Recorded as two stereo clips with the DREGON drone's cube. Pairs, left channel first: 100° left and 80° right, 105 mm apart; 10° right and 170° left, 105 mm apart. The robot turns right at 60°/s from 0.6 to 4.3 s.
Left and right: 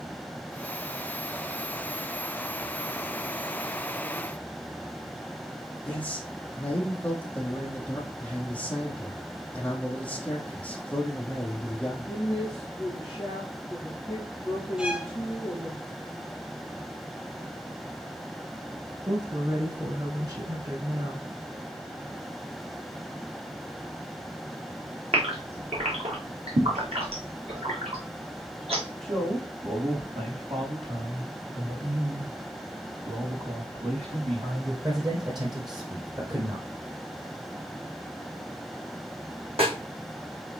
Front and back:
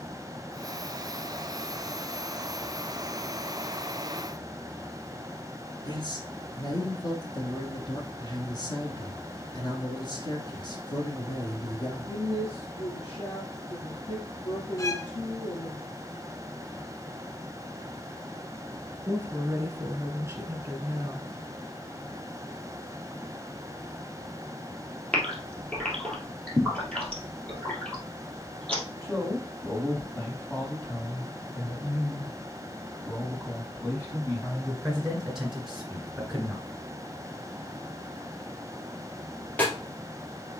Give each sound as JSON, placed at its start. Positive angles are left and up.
{"t": 5.8, "sound": "a man speaking", "azimuth_deg": 25, "distance_m": 2.5}
{"t": 12.1, "sound": "a woman speaking", "azimuth_deg": 15, "distance_m": 3.0}
{"t": 14.8, "sound": "a violin", "azimuth_deg": 0, "distance_m": 1.2}
{"t": 19.1, "sound": "a woman speaking", "azimuth_deg": -125, "distance_m": 3.0}
{"t": 25.1, "sound": "a gasp", "azimuth_deg": -90, "distance_m": 2.5}
{"t": 29.0, "sound": "a man speaking", "azimuth_deg": -75, "distance_m": 4.5}
{"t": 34.8, "sound": "a man speaking", "azimuth_deg": -105, "distance_m": 2.5}
{"t": 39.6, "sound": "a snare drum", "azimuth_deg": -80, "distance_m": 3.0}